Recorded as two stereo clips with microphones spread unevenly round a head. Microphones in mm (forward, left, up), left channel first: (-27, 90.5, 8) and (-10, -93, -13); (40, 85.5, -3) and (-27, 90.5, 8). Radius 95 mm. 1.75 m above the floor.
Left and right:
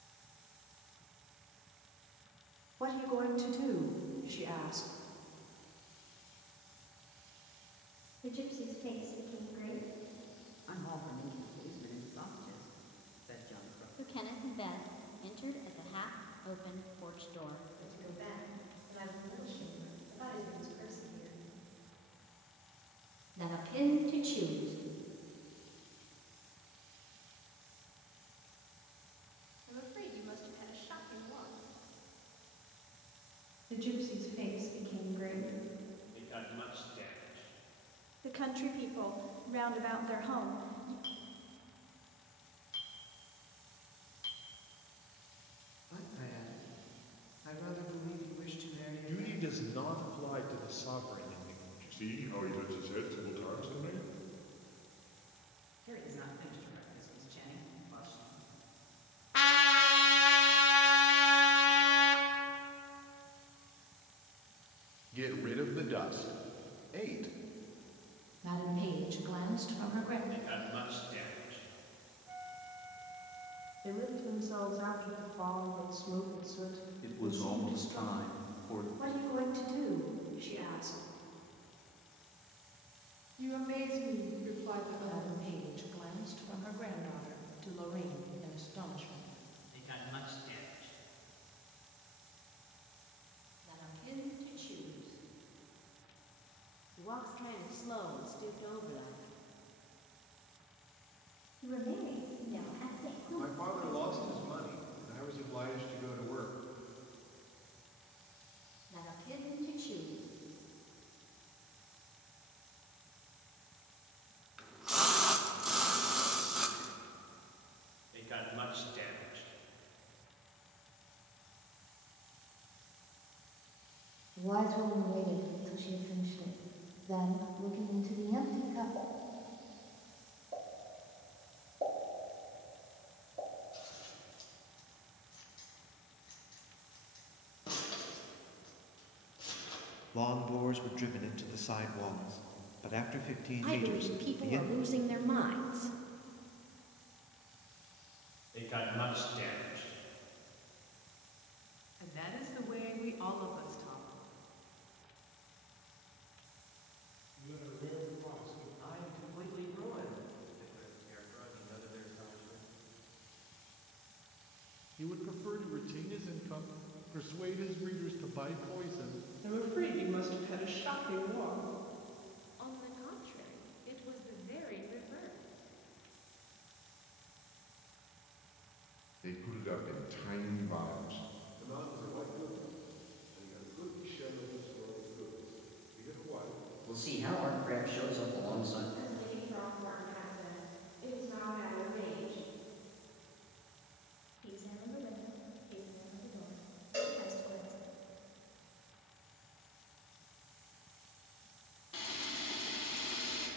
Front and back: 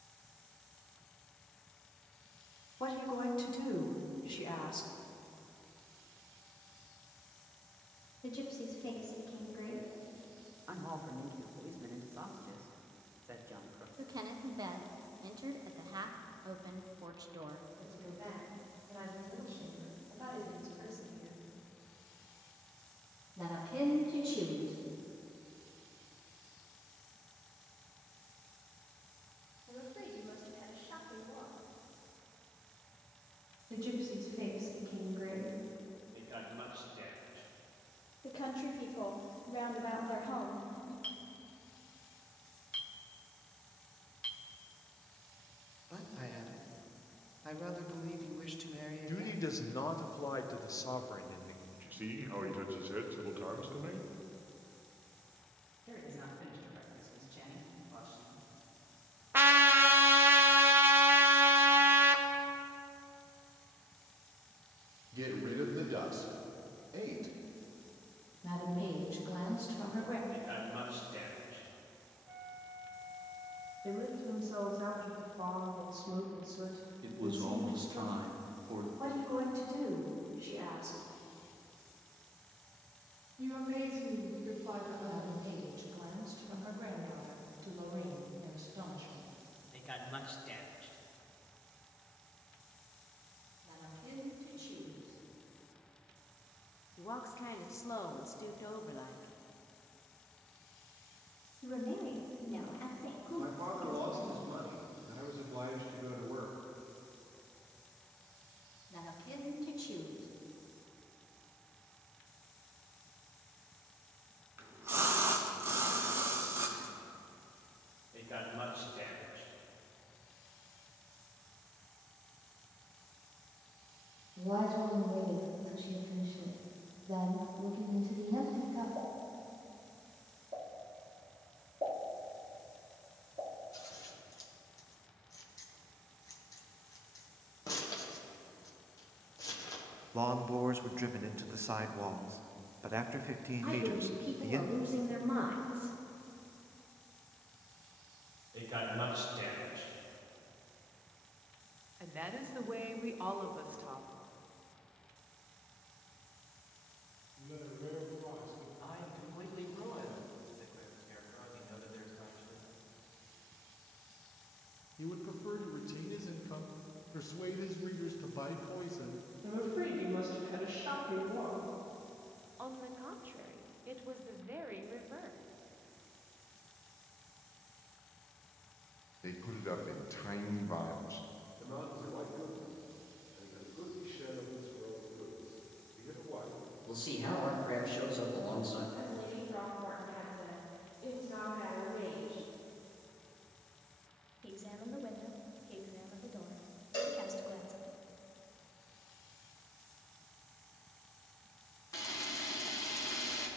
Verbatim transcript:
"What are you going to do?" she asked. The gypsy's face became grave. "I'm off and meet the policeman in the sausages," said John Crook. So Kenneth and Beth entered at the half-open porch door. "Good to go back, but I was a little shaken. I thought I'd lose Chris here." "Not a pin to choose." "I'm afraid you must have had a shocking walk." The gypsy's face became grave. "It got much damage." The country people round about their home But, I added, I rather believe you wish to marry again. Duty does not apply to the sovereign in me. Did you see how he touched his head several times tonight? Harry has not finished her breakfast, Miss Channing. While she... Get rid of the dust. Eight. Madam Page glanced from her grip. "It got much damage." They lifted themselves out of the fog of smoke and soot. It was almost time for... "What are you going to do?" she asked. "You amaze me," replied the other. Madam Page glanced from her granddaughter to Lorraine in astonishment. "It got much damage." "Not a pin to choose." "He walks kind of slow and stooped over like." "You were married, you know, at Saint My father lost his money, and I was obliged to go to work." "Not a pin to choose." "It got much damaged." The wise woman waited until she had finished it. Then, looking into the empty cup, long boars were driven into the side walls, but after fifteen I meters, people the are losing their minds. "It got much damaged." And that is the way we all of us talk. "You let a rare frost get..." "I'm completely ruined," declared the Scarecrow as he noted their astonishment. "He would prefer to retain his income, persuade his readers to buy poison..." "I'm afraid you must have had a shocking walk." "On the contrary, it was the very reverse." They put it up in tiny vials. "The man was a regular gentleman, and he had a goodly share of this world's goods. He had a wife..." "We'll see how Art Crab shows up alongside..." As Lady Throckmorton had said, it was not a matter of age. He examined the window, he examined the door, he cast a glance at it.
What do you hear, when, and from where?
2.8 s a woman speaking: 10° right, 1.2 m
8.2 s a woman speaking: 20° left, 2.5 m
10.7 s a man speaking: 125° left, 1.2 m
14.0 s a woman speaking: 155° left, 0.8 m
17.8 s a woman speaking: 110° right, 3 m
23.4 s a woman speaking: 100° right, 1.4 m
29.7 s a woman speaking: 75° right, 1.3 m
33.7 s a woman speaking: 140° right, 2.5 m
36.1 s a man speaking: 160° left, 1.3 m
38.2 s a woman speaking: 60° right, 0.8 m
41.0 s a clink: 70° left, 0.6 m
45.9 s a man speaking: 90° left, 1.3 m
49.1 s a man speaking: 40° left, 0.7 m
51.7 s a man speaking: 125° left, 1.1 m
55.8 s a man speaking: 90° right, 2.5 m
59.3 s a trumpet: 120° left, 0.7 m
65.1 s a man speaking: 170° right, 0.9 m
68.4 s a woman speaking: 80° right, 1.4 m
70.3 s a man speaking: 105° right, 2.5 m
72.3 s a flute: 165° right, 0.8 m
73.8 s a woman speaking: 155° right, 1.5 m
77.0 s a man speaking: 170° left, 1.0 m
79.0 s a woman speaking: 110° right, 3 m
83.4 s a woman speaking: 125° right, 1.6 m
85.1 s a woman speaking: straight behind, 1.6 m
89.7 s a man speaking: 70° left, 1.7 m
93.6 s a woman speaking: 150° right, 2 m
97.0 s a woman speaking: 40° left, 0.7 m
101.6 s a woman speaking: 30° left, 3 m
103.4 s a man speaking: 175° right, 2 m
108.9 s a woman speaking: 25° left, 1.9 m
114.6 s a splash: straight behind, 0.6 m
118.1 s a man speaking: 110° right, 1.5 m
124.4 s a woman speaking: 160° right, 1.6 m
128.9 s a pop: 140° right, 2 m
133.7 s scissors: 35° left, 1.3 m
140.1 s a man speaking: 135° left, 0.6 m
143.6 s a woman speaking: 130° right, 0.7 m
148.5 s a man speaking: 165° left, 2.5 m
152.0 s a woman speaking: 110° left, 1.0 m
157.4 s a man speaking: 110° right, 3 m
158.8 s a man speaking: 15° left, 2.0 m
165.0 s a man speaking: 5° left, 0.7 m
169.4 s a woman speaking: 140° right, 1.7 m
172.6 s a woman speaking: 120° left, 0.8 m
179.2 s a man speaking: 45° left, 1.0 m
181.6 s a man speaking: 70° right, 3 m
186.9 s a man speaking: straight ahead, 1.7 m
188.9 s a woman speaking: 35° right, 2.5 m
194.4 s a woman speaking: 85° left, 1.4 m
196.9 s a cowbell: 5° right, 2 m
201.9 s a camera shutter: 35° left, 1.4 m